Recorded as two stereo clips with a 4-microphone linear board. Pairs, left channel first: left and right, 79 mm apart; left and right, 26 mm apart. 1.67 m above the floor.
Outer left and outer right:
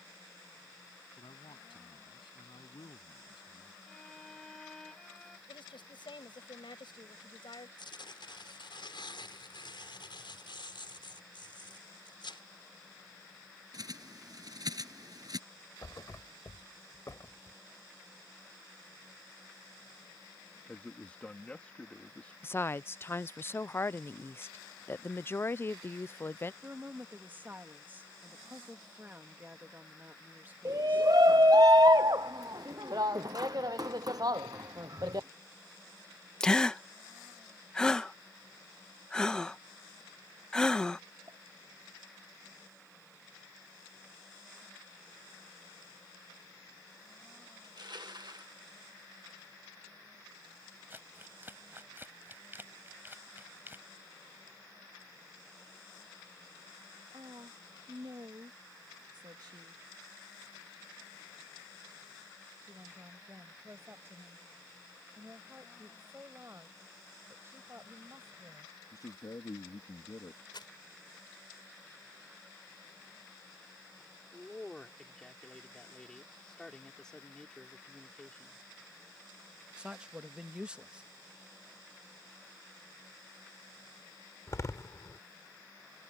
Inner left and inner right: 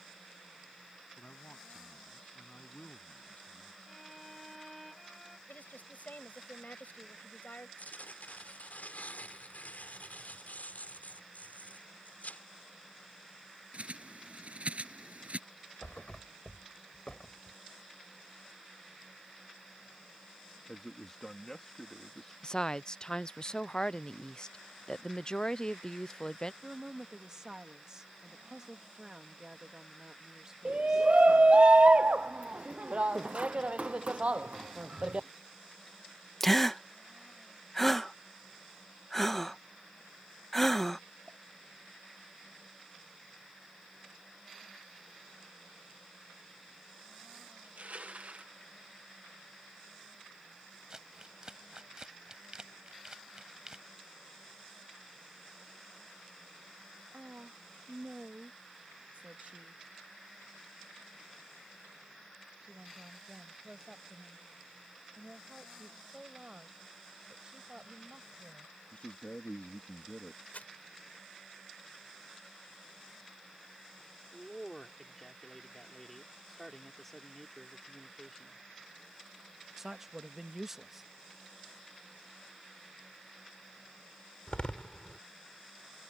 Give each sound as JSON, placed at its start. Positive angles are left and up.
{"t": 1.2, "sound": "a man speaking", "side_deg": 80}
{"t": 3.9, "sound": "a violin", "side_deg": 10}
{"t": 5.5, "sound": "a woman speaking", "side_deg": 85}
{"t": 7.8, "sound": "tearing paper", "side_deg": 85}
{"t": 13.7, "sound": "a bird", "side_deg": -55}
{"t": 15.8, "sound": "a thud", "side_deg": 45}
{"t": 20.6, "sound": "a man speaking", "side_deg": 15}
{"t": 22.4, "sound": "a woman speaking", "side_deg": 30}
{"t": 26.6, "sound": "a woman speaking", "side_deg": -25}
{"t": 30.6, "sound": "a shout", "side_deg": -55}
{"t": 36.4, "sound": "a gasp", "side_deg": 10}
{"t": 41.3, "sound": "a pop", "side_deg": -60}
{"t": 47.6, "sound": "crushing", "side_deg": -65}
{"t": 50.9, "sound": "crumpling", "side_deg": -25}
{"t": 57.1, "sound": "a woman speaking", "side_deg": -65}
{"t": 62.6, "sound": "a woman speaking", "side_deg": -30}
{"t": 68.9, "sound": "a man speaking", "side_deg": 50}
{"t": 70.5, "sound": "crumpling", "side_deg": 65}
{"t": 74.3, "sound": "a man speaking", "side_deg": 10}
{"t": 79.8, "sound": "a man speaking", "side_deg": -10}
{"t": 84.5, "sound": "a door slam", "side_deg": 45}